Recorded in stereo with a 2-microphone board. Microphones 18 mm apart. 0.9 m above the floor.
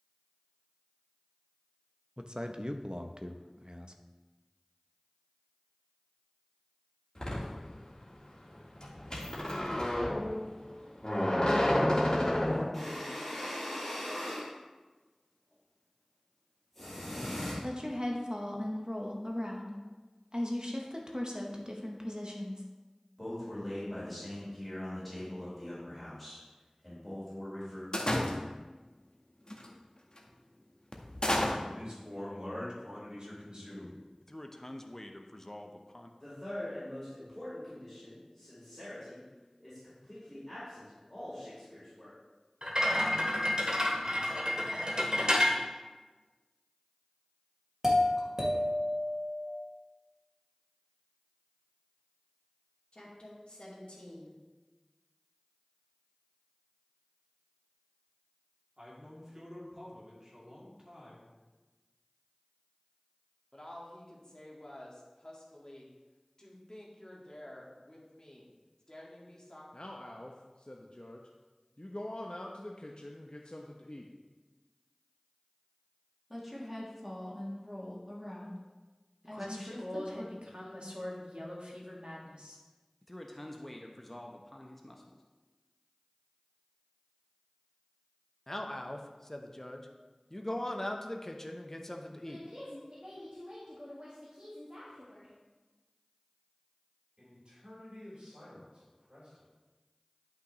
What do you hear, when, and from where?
2.2 s a man speaking: 50° right (ahead or behind), 0.6 m
7.2 s a door slam: 50° left (ahead or behind), 1.8 m
12.7 s breathing: centre (ahead or behind), 4 m
17.6 s a woman speaking: 45° right (ahead or behind), 0.9 m
23.2 s a man speaking: centre (ahead or behind), 4 m
27.9 s a door slam: 55° left (ahead or behind), 0.9 m
31.6 s a man speaking: 50° right (ahead or behind), 3.5 m
34.2 s a man speaking: 25° left (ahead or behind), 0.6 m
36.2 s a man speaking: 5° left (ahead or behind), 4 m
42.6 s a rattle: 50° right (ahead or behind), 1.0 m
47.8 s a doorbell: 25° right (ahead or behind), 1.6 m
52.9 s a woman speaking: 75° left (ahead or behind), 2.5 m
58.8 s a man speaking: 35° right (ahead or behind), 2.5 m
63.5 s a woman speaking: 40° left (ahead or behind), 1.6 m
69.7 s a man speaking: 60° left (ahead or behind), 0.6 m
76.3 s a woman speaking: 10° right (ahead or behind), 2 m
79.2 s a woman speaking: 70° right (ahead or behind), 1.5 m
83.0 s a man speaking: 10° left (ahead or behind), 0.6 m
88.5 s a man speaking: 25° left (ahead or behind), 0.7 m
92.3 s a woman speaking: 50° right (ahead or behind), 1.6 m
97.2 s a man speaking: 70° right (ahead or behind), 3.5 m